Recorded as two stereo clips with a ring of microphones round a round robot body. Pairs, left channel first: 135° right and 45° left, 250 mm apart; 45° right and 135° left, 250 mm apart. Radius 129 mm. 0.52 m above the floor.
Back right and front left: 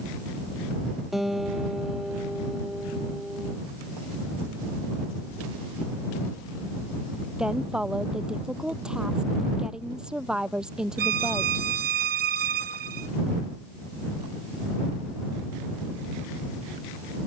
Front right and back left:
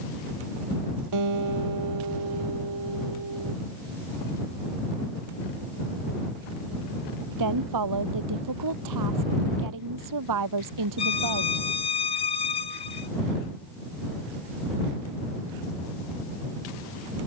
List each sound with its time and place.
1.1 s a guitar: 135° left
7.4 s a woman speaking: 130° left
11.0 s a violin: 15° left